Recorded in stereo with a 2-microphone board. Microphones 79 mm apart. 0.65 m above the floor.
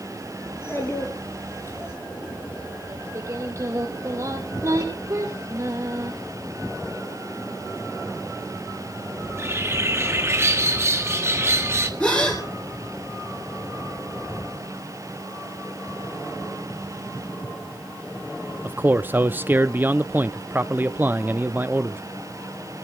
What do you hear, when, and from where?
0.5 s a child speaking: 30° left (ahead or behind), 6.5 m
2.9 s singing: 40° right (ahead or behind), 4.5 m
9.2 s a bird: 35° right (ahead or behind), 1.4 m
12.0 s a gasp: 20° left (ahead or behind), 4.5 m
18.6 s a man speaking: 25° right (ahead or behind), 0.6 m